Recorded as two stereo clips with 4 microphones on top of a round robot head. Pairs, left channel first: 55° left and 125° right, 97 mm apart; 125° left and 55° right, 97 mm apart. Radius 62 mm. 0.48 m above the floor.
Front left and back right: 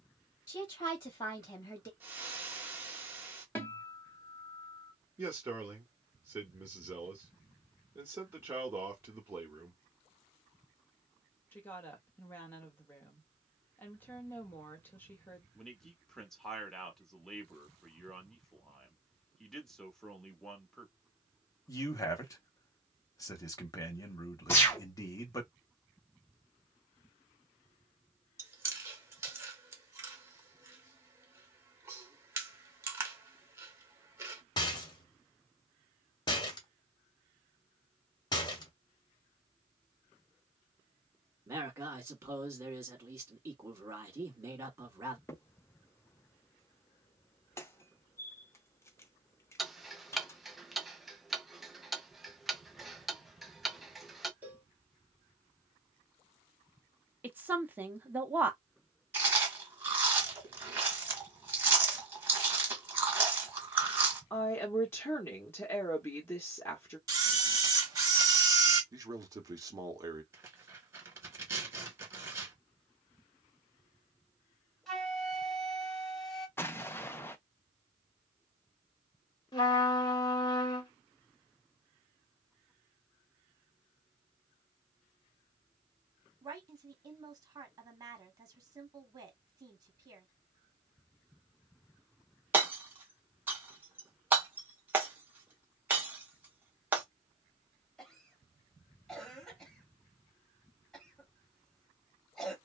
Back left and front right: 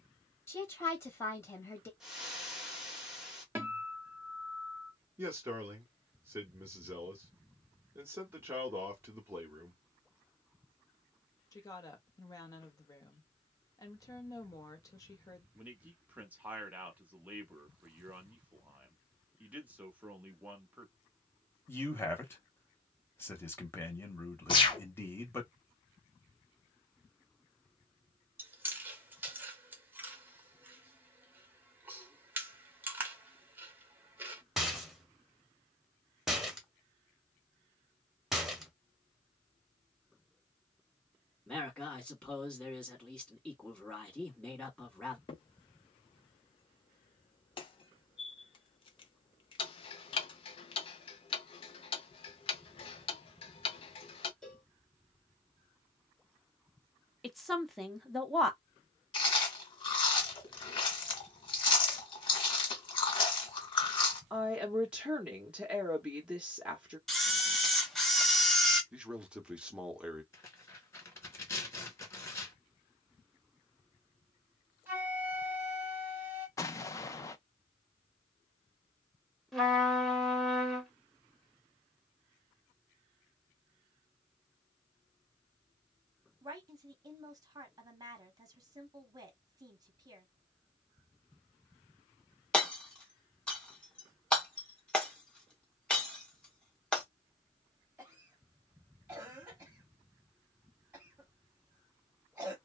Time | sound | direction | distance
0.5 | a woman speaking | 85° left | 1.3 m
2.0 | frying | 135° right | 1.3 m
3.5 | a guitar | straight ahead | 1.1 m
5.2 | a man speaking | 90° right | 0.9 m
11.5 | a woman speaking | 115° left | 1.2 m
15.6 | a man speaking | 25° right | 0.9 m
21.7 | a man speaking | 75° left | 1.0 m
24.5 | a gunshot | 115° left | 1.7 m
28.4 | chewing | 105° right | 1.1 m
34.6 | a rattle | 30° left | 0.9 m
41.5 | a man speaking | 160° right | 1.6 m
45.3 | a crack | 110° left | 0.6 m
49.6 | ticking | 145° left | 0.6 m
54.4 | a cowbell | 160° right | 1.2 m
57.2 | a woman speaking | 145° right | 0.8 m
59.1 | chewing | 165° left | 1.4 m
64.3 | a woman speaking | 15° left | 0.7 m
67.1 | a camera shutter | 150° right | 1.2 m
68.9 | a man speaking | 130° right | 0.8 m
70.3 | tearing paper | straight behind | 1.9 m
74.9 | a flute | 30° right | 1.2 m
76.6 | an explosion | 100° left | 0.5 m
79.5 | a trumpet | 35° left | 0.9 m
86.4 | a woman speaking | 85° right | 1.2 m
92.5 | hammering | 170° right | 1.1 m
98.0 | a cough | 25° right | 1.2 m